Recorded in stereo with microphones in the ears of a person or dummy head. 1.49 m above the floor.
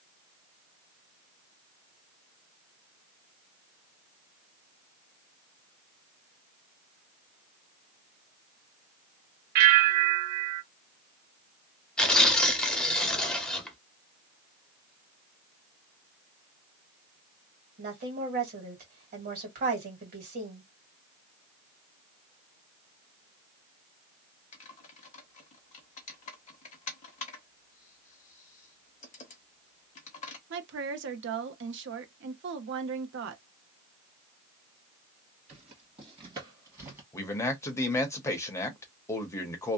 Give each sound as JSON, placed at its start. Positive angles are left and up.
{"t": 9.6, "sound": "a bell", "side_deg": -55, "distance_m": 0.6}
{"t": 12.0, "sound": "tearing paper", "side_deg": 5, "distance_m": 0.7}
{"t": 17.8, "sound": "a woman speaking", "side_deg": -50, "distance_m": 1.5}
{"t": 24.5, "sound": "typing on a keyboard", "side_deg": 40, "distance_m": 0.8}
{"t": 30.5, "sound": "a woman speaking", "side_deg": -65, "distance_m": 0.7}
{"t": 35.5, "sound": "footsteps", "side_deg": -40, "distance_m": 1.9}
{"t": 37.1, "sound": "a man speaking", "side_deg": 15, "distance_m": 0.7}